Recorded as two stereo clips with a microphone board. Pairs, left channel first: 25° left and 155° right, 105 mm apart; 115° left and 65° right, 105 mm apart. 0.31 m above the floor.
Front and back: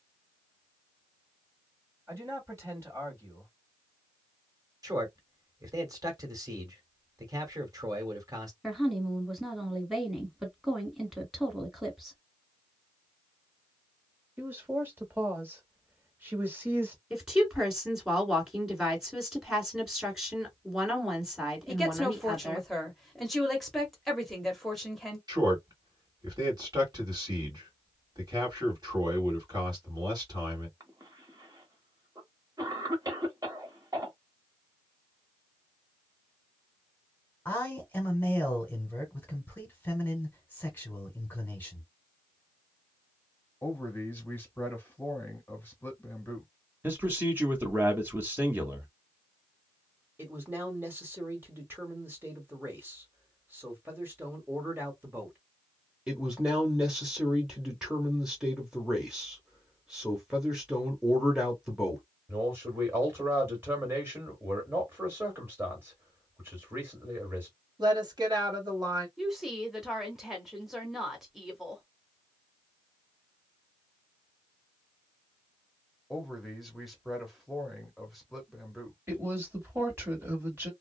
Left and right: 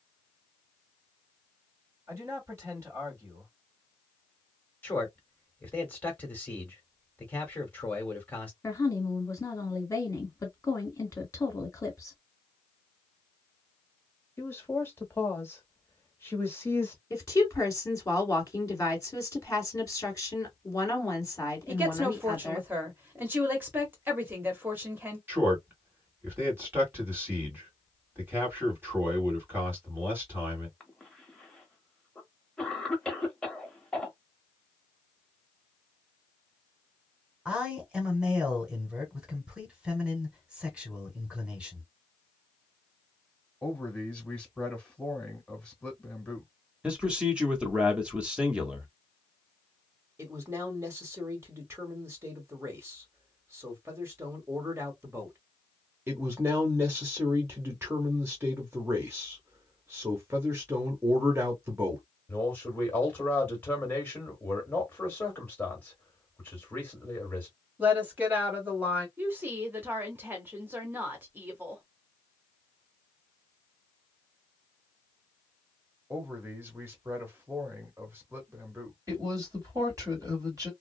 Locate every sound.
2.1 s a man speaking: 115° right, 1.8 m
4.8 s a man speaking: straight behind, 1.2 m
8.6 s a woman speaking: 120° left, 1.2 m
14.4 s a woman speaking: 155° left, 1.0 m
17.1 s a woman speaking: 130° left, 1.6 m
21.7 s a woman speaking: 65° right, 1.0 m
25.3 s a man speaking: 130° right, 1.6 m
30.8 s a cough: 170° right, 1.1 m
37.5 s a man speaking: 5° right, 1.2 m
43.6 s a man speaking: 55° left, 1.2 m
46.8 s a man speaking: 130° right, 0.9 m
50.2 s a man speaking: 110° right, 1.1 m
56.1 s a man speaking: 85° right, 0.9 m
62.3 s a man speaking: 165° left, 1.5 m
67.8 s a woman speaking: 135° right, 1.2 m
69.2 s a woman speaking: 75° right, 0.9 m
76.1 s a man speaking: 70° right, 1.0 m
79.1 s a woman speaking: 105° right, 1.9 m